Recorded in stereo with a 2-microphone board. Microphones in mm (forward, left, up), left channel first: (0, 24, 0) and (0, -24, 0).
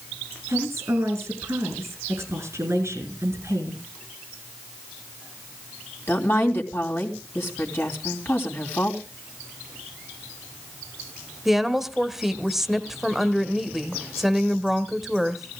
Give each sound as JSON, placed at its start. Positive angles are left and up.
{"t": 0.5, "sound": "a woman speaking", "side_deg": -65, "distance_m": 4.5}
{"t": 6.1, "sound": "a woman speaking", "side_deg": 50, "distance_m": 3.0}
{"t": 11.4, "sound": "a woman speaking", "side_deg": -5, "distance_m": 0.9}